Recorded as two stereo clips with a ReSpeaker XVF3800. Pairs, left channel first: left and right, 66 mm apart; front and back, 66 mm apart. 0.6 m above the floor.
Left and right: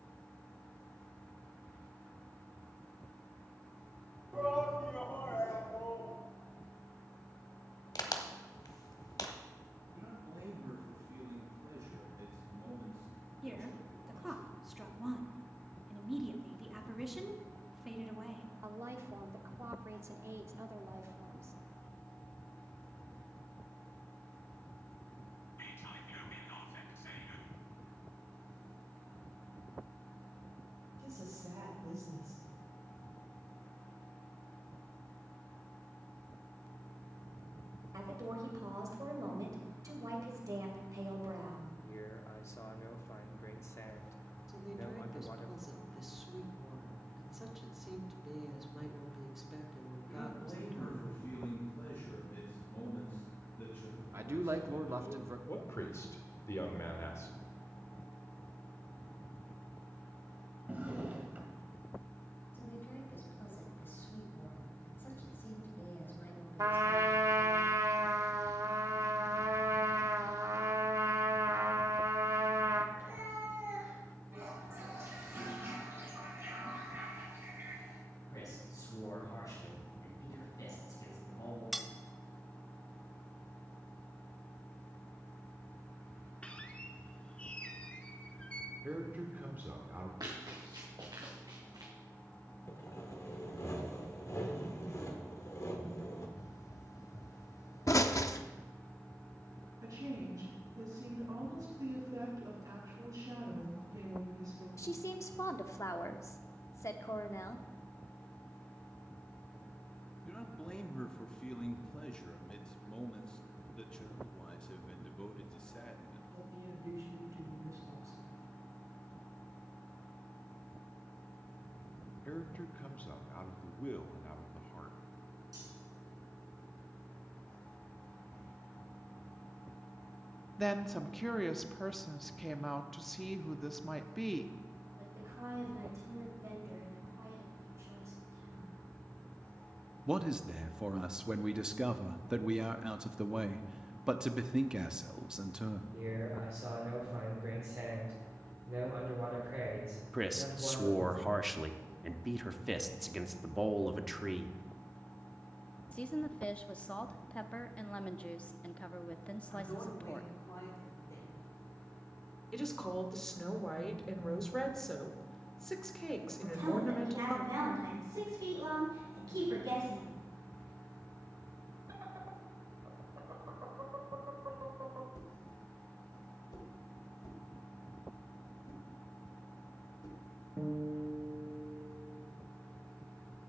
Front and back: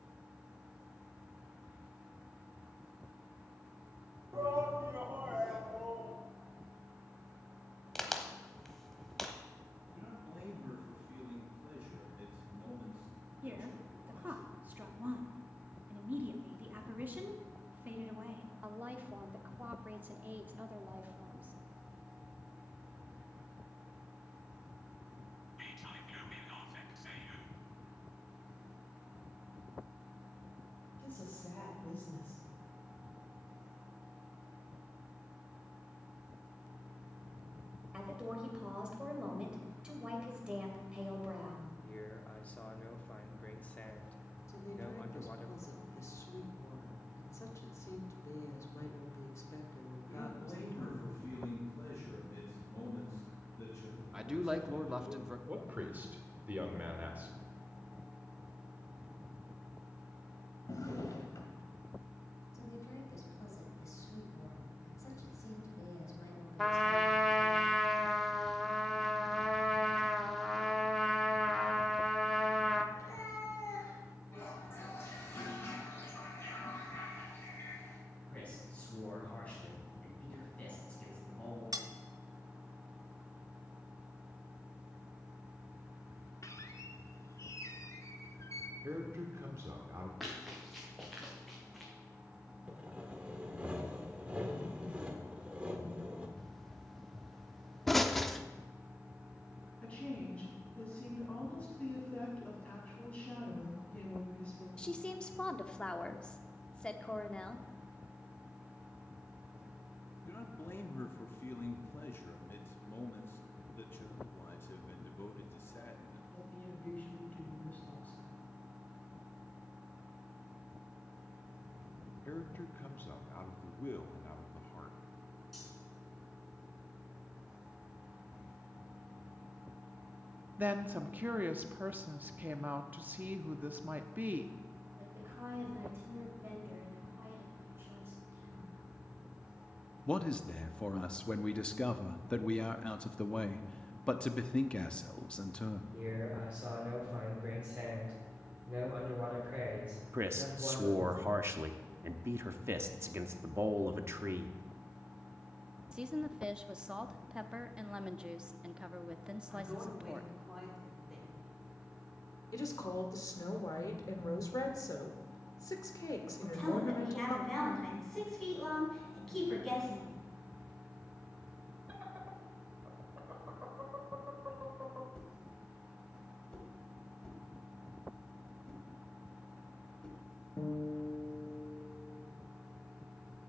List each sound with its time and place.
4.3 s a shout: 160° right, 1.3 m; by 6.2 s 80° left, 1.7 m
8.0 s a crack: 85° left, 1.2 m
9.9 s a man speaking: 110° right, 4.5 m
13.4 s a woman speaking: 175° right, 1.2 m
18.6 s a woman speaking: 120° right, 1.0 m
25.6 s whispering: 95° left, 1.2 m
31.0 s a woman speaking: 60° right, 2.5 m
37.9 s a woman speaking: 105° right, 3 m
41.8 s a man speaking: 60° left, 1.0 m
44.5 s a woman speaking: 5° right, 1.8 m
50.1 s a man speaking: 45° left, 5 m
54.1 s a man speaking: 105° right, 0.9 m
55.5 s a man speaking: 125° left, 1.7 m
60.7 s a drawer: 30° right, 1.7 m
62.5 s a woman speaking: 35° left, 3 m
66.6 s a trumpet: 85° right, 0.9 m
73.0 s a cat meowing: 35° right, 3.5 m
74.3 s a toilet flushing: 45° right, 3.5 m
78.3 s a man speaking: 70° left, 5 m
81.7 s cutlery clinking: straight behind, 0.6 m
86.4 s a squeak: 20° left, 0.9 m
88.8 s a man speaking: 145° right, 1.2 m
90.2 s running footsteps: 90° right, 4.5 m; by 91.9 s 85° right, 2.5 m
92.7 s sawing: 115° left, 1.4 m
96.4 s a pop: 85° left, 0.6 m
99.8 s a woman speaking: 70° right, 5.5 m
104.8 s a woman speaking: 70° left, 0.9 m
110.3 s a man speaking: 20° left, 0.9 m
116.3 s a man speaking: 60° right, 3.5 m
122.2 s a man speaking: 35° left, 0.8 m
125.5 s cutlery clinking: 90° right, 4.5 m
130.6 s a woman speaking: 175° left, 0.6 m
135.0 s a woman speaking: 130° right, 2.5 m
140.1 s a man speaking: 40° right, 0.6 m
145.9 s a man speaking: 115° right, 2 m
150.1 s a man speaking: straight behind, 0.8 m
155.9 s a woman speaking: 130° left, 0.6 m
159.5 s a man speaking: 100° left, 2 m
162.5 s a woman speaking: 5° left, 1.4 m
166.4 s a woman speaking: 85° right, 5.5 m
171.9 s laughter: 115° right, 3 m
175.2 s a whoosh: 75° left, 1.3 m
180.6 s a guitar: 35° right, 2.5 m